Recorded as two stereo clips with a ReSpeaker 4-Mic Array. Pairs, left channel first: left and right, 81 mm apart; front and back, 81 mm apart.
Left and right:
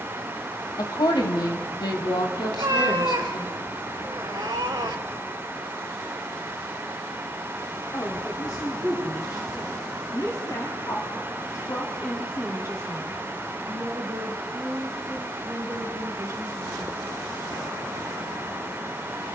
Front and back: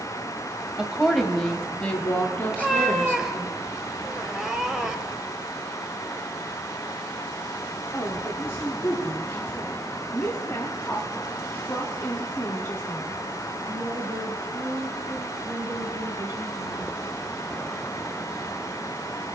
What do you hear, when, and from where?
0.8 s a woman speaking: 100° left, 1.7 m; by 3.5 s 60° left, 3.5 m
2.5 s a cat meowing: 100° right, 1.0 m
7.9 s a woman speaking: 65° left, 2.5 m
13.7 s a woman speaking: 130° right, 5 m